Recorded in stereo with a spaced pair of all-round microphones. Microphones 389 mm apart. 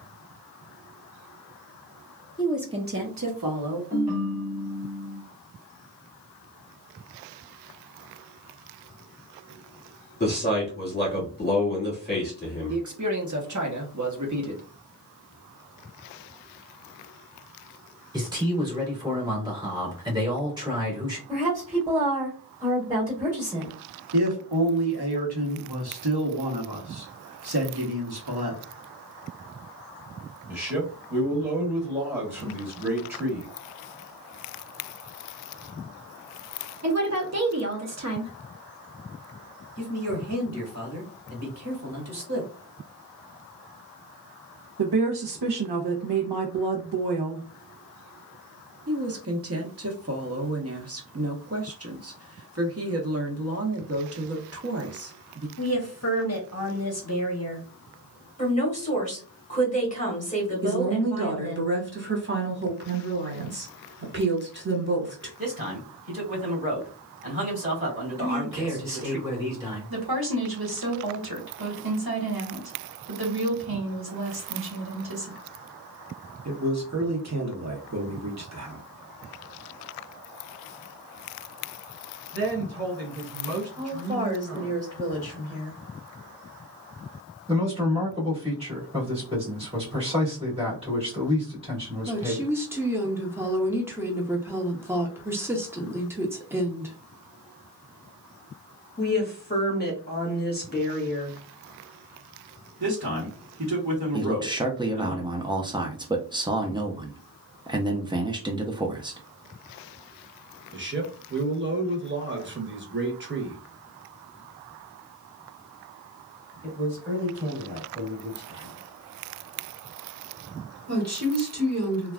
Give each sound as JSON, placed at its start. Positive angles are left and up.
{"t": 2.4, "sound": "a woman speaking", "side_deg": 10, "distance_m": 0.8}
{"t": 3.9, "sound": "a ringtone", "side_deg": -15, "distance_m": 2.0}
{"t": 10.2, "sound": "a man speaking", "side_deg": 25, "distance_m": 1.7}
{"t": 12.7, "sound": "a man speaking", "side_deg": -45, "distance_m": 0.9}
{"t": 18.1, "sound": "a man speaking", "side_deg": -10, "distance_m": 1.9}
{"t": 21.3, "sound": "a woman speaking", "side_deg": -10, "distance_m": 2.0}
{"t": 24.1, "sound": "a man speaking", "side_deg": -70, "distance_m": 1.0}
{"t": 30.5, "sound": "a man speaking", "side_deg": -5, "distance_m": 1.0}
{"t": 36.8, "sound": "a woman speaking", "side_deg": -40, "distance_m": 0.6}
{"t": 39.8, "sound": "a man speaking", "side_deg": -40, "distance_m": 1.3}
{"t": 44.8, "sound": "a woman speaking", "side_deg": -70, "distance_m": 0.6}
{"t": 48.9, "sound": "a woman speaking", "side_deg": -35, "distance_m": 0.8}
{"t": 55.6, "sound": "a woman speaking", "side_deg": 40, "distance_m": 0.8}
{"t": 58.4, "sound": "a woman speaking", "side_deg": 20, "distance_m": 1.9}
{"t": 60.6, "sound": "a woman speaking", "side_deg": -25, "distance_m": 1.2}
{"t": 65.4, "sound": "a man speaking", "side_deg": -20, "distance_m": 2.0}
{"t": 68.2, "sound": "a man speaking", "side_deg": -10, "distance_m": 1.9}
{"t": 69.9, "sound": "a woman speaking", "side_deg": -60, "distance_m": 1.3}
{"t": 76.5, "sound": "a man speaking", "side_deg": -40, "distance_m": 0.8}
{"t": 82.3, "sound": "a woman speaking", "side_deg": -40, "distance_m": 1.7}
{"t": 83.8, "sound": "a woman speaking", "side_deg": -15, "distance_m": 2.0}
{"t": 87.5, "sound": "a man speaking", "side_deg": -15, "distance_m": 2.0}
{"t": 92.1, "sound": "a woman speaking", "side_deg": -5, "distance_m": 0.7}
{"t": 99.0, "sound": "a woman speaking", "side_deg": 25, "distance_m": 1.4}
{"t": 102.8, "sound": "a man speaking", "side_deg": -65, "distance_m": 1.0}
{"t": 104.1, "sound": "a man speaking", "side_deg": -10, "distance_m": 0.5}
{"t": 110.7, "sound": "a man speaking", "side_deg": -30, "distance_m": 0.9}
{"t": 116.6, "sound": "a man speaking", "side_deg": -15, "distance_m": 2.0}
{"t": 120.9, "sound": "a woman speaking", "side_deg": -40, "distance_m": 1.3}